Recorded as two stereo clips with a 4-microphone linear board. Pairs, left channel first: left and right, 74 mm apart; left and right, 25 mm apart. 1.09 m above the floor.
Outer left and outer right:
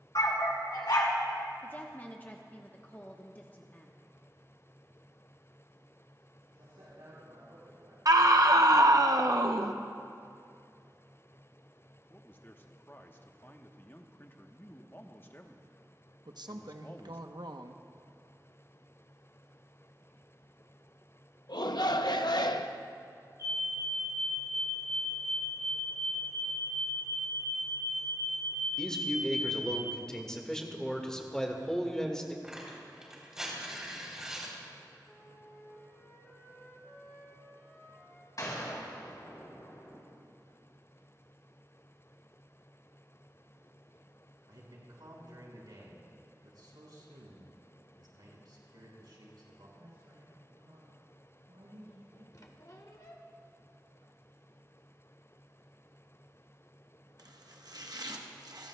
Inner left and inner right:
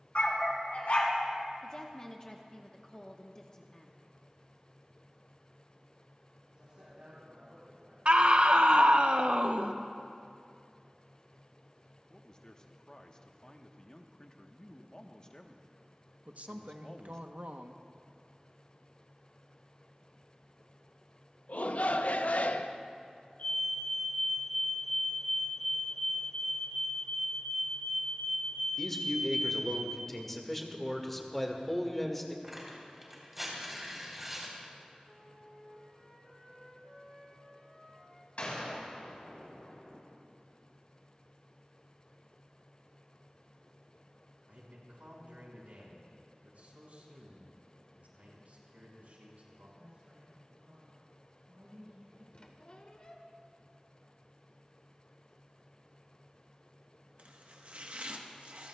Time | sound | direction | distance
0.1 | a dog barking | 70° left (ahead or behind) | 2.5 m
1.6 | a woman speaking | 25° left (ahead or behind) | 1.0 m
6.5 | a man speaking | 70° right (ahead or behind) | 3.5 m
8.1 | a scream | 55° right (ahead or behind) | 0.7 m
12.1 | a man speaking | 30° left (ahead or behind) | 1.0 m
16.2 | a woman speaking | 70° right (ahead or behind) | 0.8 m
21.5 | a shout | 70° left (ahead or behind) | 0.7 m
23.4 | a fire alarm | 60° left (ahead or behind) | 3 m
28.8 | a man speaking | 10° left (ahead or behind) | 1.6 m
32.4 | tearing paper | 10° right (ahead or behind) | 3.5 m
35.0 | a flute | 5° left (ahead or behind) | 5 m
38.4 | a gunshot | 50° left (ahead or behind) | 3.5 m
44.5 | a man speaking | 75° right (ahead or behind) | 3.5 m
49.8 | a woman speaking | 85° right | 3.5 m
52.3 | a squeak | 45° left (ahead or behind) | 1.1 m
57.2 | chopping | 60° right (ahead or behind) | 1.0 m